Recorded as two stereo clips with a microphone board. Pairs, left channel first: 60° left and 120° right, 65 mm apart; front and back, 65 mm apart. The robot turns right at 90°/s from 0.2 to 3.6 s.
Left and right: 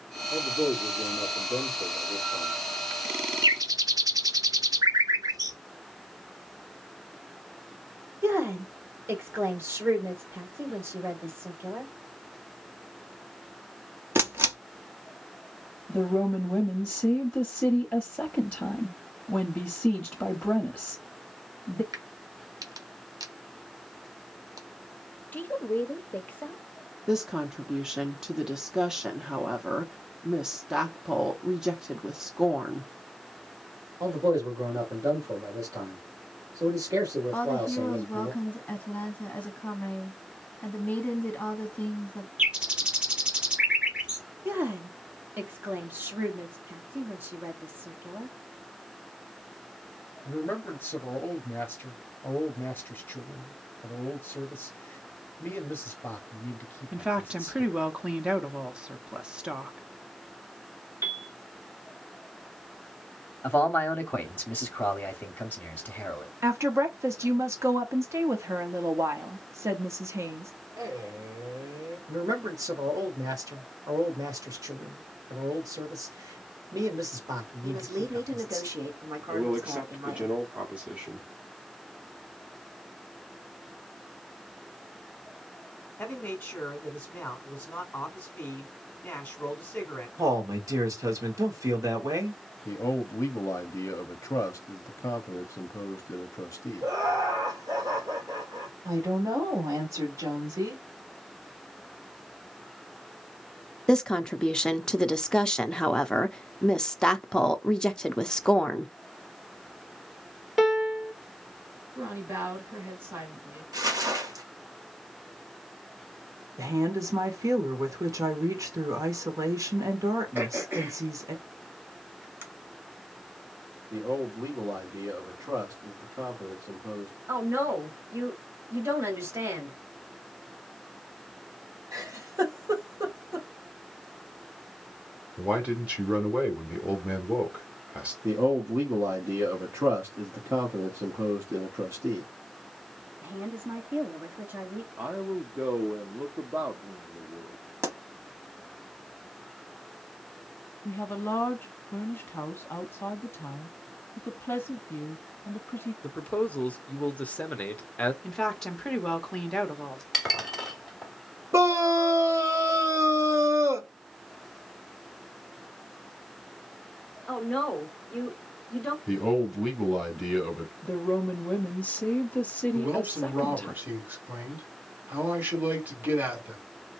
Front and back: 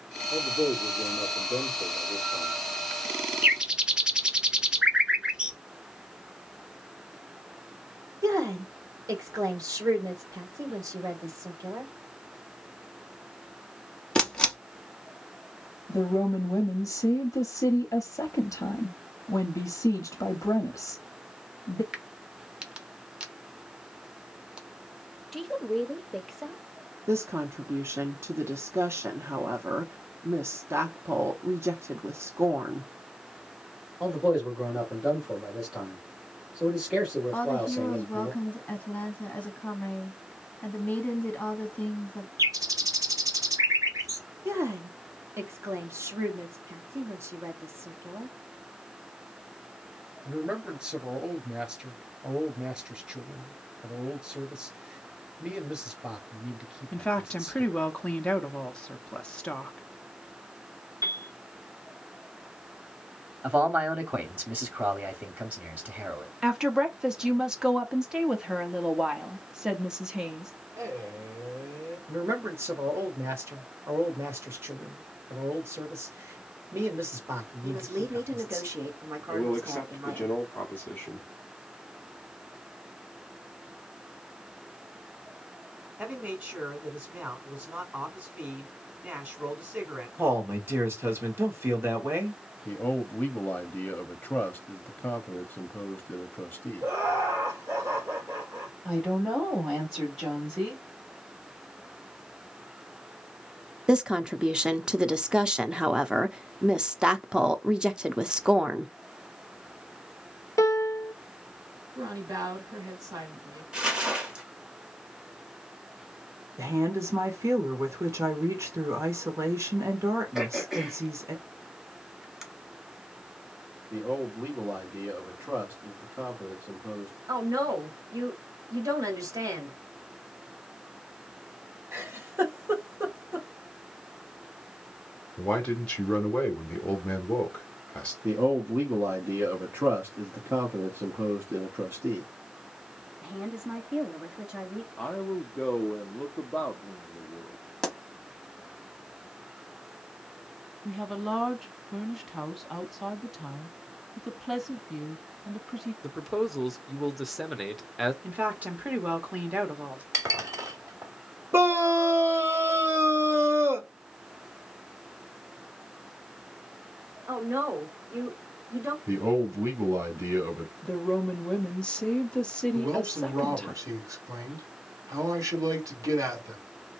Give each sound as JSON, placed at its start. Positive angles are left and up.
{"t": 0.3, "sound": "a man speaking", "azimuth_deg": -55, "distance_m": 1.5}
{"t": 3.4, "sound": "a bird", "azimuth_deg": -120, "distance_m": 0.6}
{"t": 8.2, "sound": "a woman speaking", "azimuth_deg": -170, "distance_m": 1.9}
{"t": 14.2, "sound": "a camera shutter", "azimuth_deg": -75, "distance_m": 0.9}
{"t": 15.9, "sound": "a woman speaking", "azimuth_deg": -10, "distance_m": 0.9}
{"t": 21.9, "sound": "a crack", "azimuth_deg": -105, "distance_m": 0.9}
{"t": 25.3, "sound": "a woman speaking", "azimuth_deg": 90, "distance_m": 0.7}
{"t": 27.1, "sound": "a woman speaking", "azimuth_deg": 160, "distance_m": 0.7}
{"t": 34.0, "sound": "a man speaking", "azimuth_deg": -95, "distance_m": 1.8}
{"t": 37.3, "sound": "a woman speaking", "azimuth_deg": 25, "distance_m": 1.0}
{"t": 42.4, "sound": "a bird", "azimuth_deg": 165, "distance_m": 1.2}
{"t": 44.5, "sound": "a woman speaking", "azimuth_deg": -165, "distance_m": 1.2}
{"t": 50.2, "sound": "a man speaking", "azimuth_deg": 110, "distance_m": 1.7}
{"t": 56.9, "sound": "a woman speaking", "azimuth_deg": -60, "distance_m": 0.6}
{"t": 61.0, "sound": "a piano", "azimuth_deg": -170, "distance_m": 1.9}
{"t": 63.4, "sound": "a man speaking", "azimuth_deg": 120, "distance_m": 1.2}
{"t": 66.4, "sound": "a woman speaking", "azimuth_deg": -105, "distance_m": 1.0}
{"t": 70.8, "sound": "a man speaking", "azimuth_deg": -150, "distance_m": 2.0}
{"t": 72.1, "sound": "a man speaking", "azimuth_deg": -135, "distance_m": 1.9}
{"t": 77.6, "sound": "a woman speaking", "azimuth_deg": -140, "distance_m": 2.0}
{"t": 79.3, "sound": "a man speaking", "azimuth_deg": -55, "distance_m": 1.0}
{"t": 86.0, "sound": "a man speaking", "azimuth_deg": 120, "distance_m": 1.5}
{"t": 90.2, "sound": "a man speaking", "azimuth_deg": -135, "distance_m": 1.8}
{"t": 92.7, "sound": "a man speaking", "azimuth_deg": 60, "distance_m": 0.7}
{"t": 96.8, "sound": "laughter", "azimuth_deg": -140, "distance_m": 2.0}
{"t": 98.8, "sound": "a woman speaking", "azimuth_deg": -95, "distance_m": 1.8}
{"t": 103.9, "sound": "a woman speaking", "azimuth_deg": 120, "distance_m": 0.5}
{"t": 110.6, "sound": "a piano", "azimuth_deg": -30, "distance_m": 0.7}
{"t": 112.0, "sound": "a woman speaking", "azimuth_deg": -175, "distance_m": 2.0}
{"t": 113.7, "sound": "crumpling", "azimuth_deg": -105, "distance_m": 1.2}
{"t": 116.6, "sound": "a woman speaking", "azimuth_deg": -145, "distance_m": 1.6}
{"t": 120.3, "sound": "throat clearing", "azimuth_deg": -100, "distance_m": 1.4}
{"t": 123.9, "sound": "a man speaking", "azimuth_deg": -120, "distance_m": 1.9}
{"t": 127.3, "sound": "a woman speaking", "azimuth_deg": -165, "distance_m": 2.5}
{"t": 131.9, "sound": "a giggle", "azimuth_deg": -135, "distance_m": 1.9}
{"t": 135.4, "sound": "a man speaking", "azimuth_deg": -60, "distance_m": 1.5}
{"t": 138.2, "sound": "a man speaking", "azimuth_deg": -145, "distance_m": 1.1}
{"t": 143.2, "sound": "a woman speaking", "azimuth_deg": -115, "distance_m": 1.1}
{"t": 145.0, "sound": "a man speaking", "azimuth_deg": -70, "distance_m": 0.8}
{"t": 147.8, "sound": "a pop", "azimuth_deg": -80, "distance_m": 0.8}
{"t": 150.8, "sound": "a woman speaking", "azimuth_deg": 95, "distance_m": 1.0}
{"t": 156.0, "sound": "a man speaking", "azimuth_deg": 90, "distance_m": 0.6}
{"t": 158.2, "sound": "a woman speaking", "azimuth_deg": 135, "distance_m": 1.0}
{"t": 160.1, "sound": "dishes clattering", "azimuth_deg": 145, "distance_m": 1.2}
{"t": 161.5, "sound": "a scream", "azimuth_deg": -145, "distance_m": 1.3}
{"t": 167.3, "sound": "a woman speaking", "azimuth_deg": 135, "distance_m": 1.3}
{"t": 169.1, "sound": "a man speaking", "azimuth_deg": 150, "distance_m": 1.6}
{"t": 170.8, "sound": "a woman speaking", "azimuth_deg": 45, "distance_m": 0.7}
{"t": 172.7, "sound": "a man speaking", "azimuth_deg": -175, "distance_m": 1.9}